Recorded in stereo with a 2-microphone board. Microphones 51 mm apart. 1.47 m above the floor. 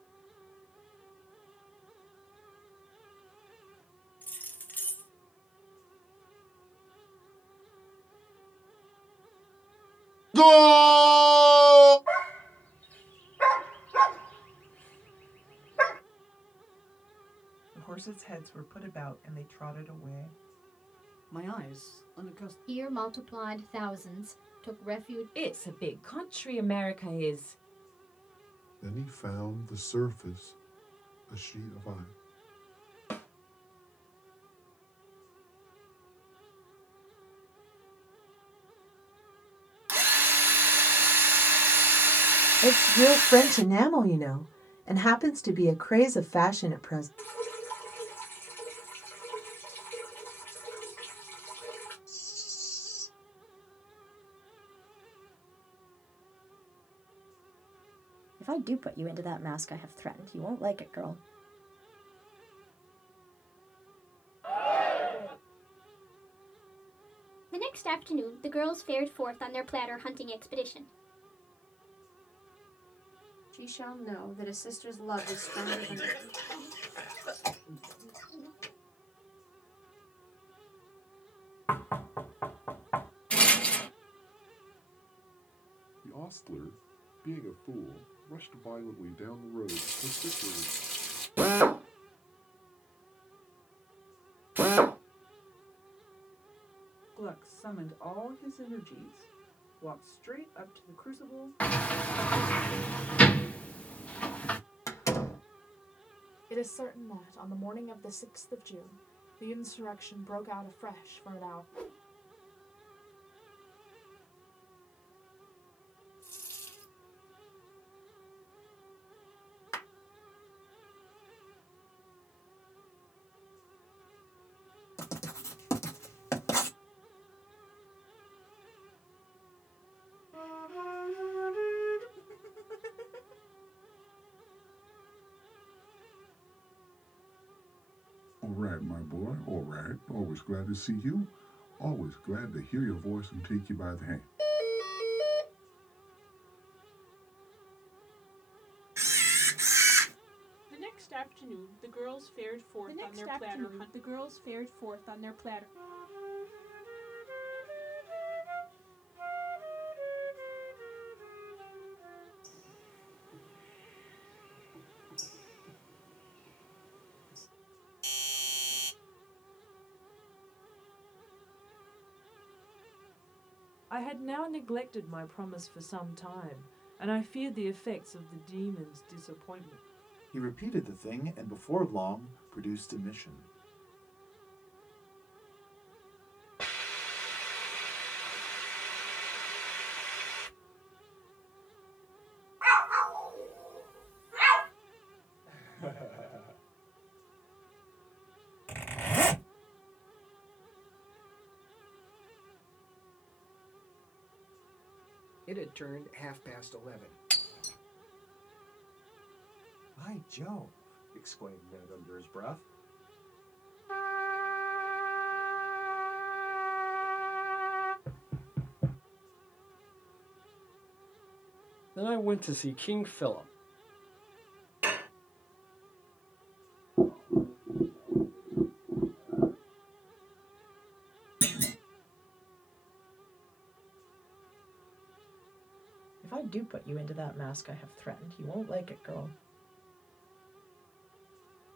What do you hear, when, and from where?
4.2 s keys jangling: 35° left (ahead or behind), 0.6 m
10.3 s a shout: 5° left (ahead or behind), 0.8 m
12.1 s a dog barking: 35° left (ahead or behind), 1.5 m
17.8 s a woman speaking: 35° left (ahead or behind), 1.1 m
21.3 s a man speaking: 15° left (ahead or behind), 1.0 m
22.7 s a woman speaking: 10° right (ahead or behind), 1.3 m
25.4 s a woman speaking: 20° left (ahead or behind), 0.8 m
28.8 s a man speaking: 70° left (ahead or behind), 1.2 m
33.1 s a snare drum: 45° left (ahead or behind), 1.2 m
39.9 s a drill: 45° right (ahead or behind), 0.9 m
42.6 s a woman speaking: 80° left, 0.9 m
47.2 s dripping: 40° left (ahead or behind), 1.0 m
52.1 s a rattle: 60° left (ahead or behind), 1.1 m
58.4 s a woman speaking: 60° right (ahead or behind), 0.5 m
64.4 s a shout: 20° left (ahead or behind), 0.8 m
67.5 s a woman speaking: 25° left (ahead or behind), 0.7 m
73.5 s a woman speaking: 85° left, 1.5 m
75.2 s a cough: 70° left (ahead or behind), 1.1 m
81.7 s knocking: 45° left (ahead or behind), 0.5 m
83.3 s a rattle: 20° left (ahead or behind), 0.5 m
86.0 s a man speaking: 45° left (ahead or behind), 0.6 m
89.7 s a running tap: centre (ahead or behind), 1.1 m
91.4 s a drill: 40° right (ahead or behind), 0.7 m
97.2 s a woman speaking: 65° left (ahead or behind), 1.1 m
101.6 s a sliding door: 25° left (ahead or behind), 0.6 m
104.9 s a door slam: 75° left (ahead or behind), 0.8 m
106.5 s a woman speaking: 75° left (ahead or behind), 0.9 m
111.7 s a whoosh: 15° left (ahead or behind), 1.0 m
116.2 s a dropped coin: 45° left (ahead or behind), 2 m
119.7 s a clap: 75° left (ahead or behind), 1.1 m
125.0 s writing: 70° left (ahead or behind), 0.9 m
130.3 s a flute: 20° left (ahead or behind), 1.5 m
132.2 s laughter: 65° left (ahead or behind), 0.8 m
138.4 s a man speaking: 60° left (ahead or behind), 1.2 m
144.4 s a doorbell: 60° left (ahead or behind), 1.3 m
149.0 s a camera shutter: 65° right (ahead or behind), 0.7 m
150.7 s a woman speaking: centre (ahead or behind), 1.0 m
152.9 s a woman speaking: 80° right, 0.5 m
155.8 s a flute: 50° right (ahead or behind), 0.6 m
162.4 s a bird: 20° left (ahead or behind), 0.9 m
168.0 s a doorbell: 80° left, 1.5 m
173.9 s a woman speaking: 5° left (ahead or behind), 0.6 m
180.3 s a man speaking: 45° left (ahead or behind), 1.0 m
186.6 s a hiss: 25° left (ahead or behind), 1.6 m
192.6 s an explosion: 35° right (ahead or behind), 1.6 m
195.5 s laughter: 70° left (ahead or behind), 1.4 m
198.7 s a zipper: 40° left (ahead or behind), 1.6 m
205.5 s a man speaking: 35° left (ahead or behind), 0.9 m
207.3 s breaking glass: 25° left (ahead or behind), 1.3 m
210.0 s a man speaking: 55° left (ahead or behind), 1.1 m
213.9 s a trumpet: 35° left (ahead or behind), 0.7 m
218.1 s knocking: 45° left (ahead or behind), 0.6 m
222.0 s a man speaking: 35° left (ahead or behind), 0.5 m
224.8 s dishes clattering: 40° right (ahead or behind), 0.7 m
227.0 s tapping: 15° left (ahead or behind), 0.8 m
231.4 s a clunk: 45° left (ahead or behind), 1.0 m
236.2 s a woman speaking: 25° left (ahead or behind), 1.0 m